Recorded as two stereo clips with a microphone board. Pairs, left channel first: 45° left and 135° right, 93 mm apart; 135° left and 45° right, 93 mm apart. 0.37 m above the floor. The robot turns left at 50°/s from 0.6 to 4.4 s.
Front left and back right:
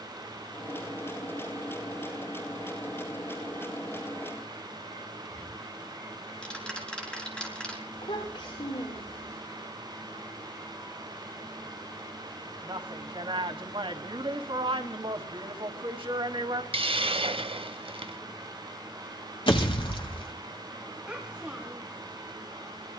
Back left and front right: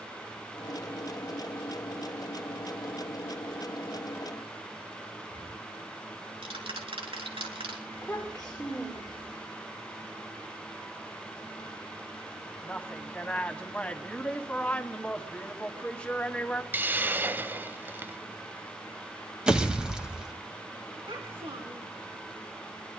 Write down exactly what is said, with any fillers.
Continue. Nothing can add to my beauty, for I'm the most beautiful creature anywhere.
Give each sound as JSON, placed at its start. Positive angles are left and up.
{"t": 5.3, "sound": "ticking", "azimuth_deg": -35, "distance_m": 4.0}
{"t": 7.9, "sound": "a child speaking", "azimuth_deg": 55, "distance_m": 10.0}
{"t": 12.6, "sound": "a woman speaking", "azimuth_deg": -150, "distance_m": 2.0}
{"t": 16.7, "sound": "a hiss", "azimuth_deg": -115, "distance_m": 0.6}
{"t": 19.5, "sound": "a pop", "azimuth_deg": 35, "distance_m": 1.9}
{"t": 21.1, "sound": "a child speaking", "azimuth_deg": -60, "distance_m": 2.0}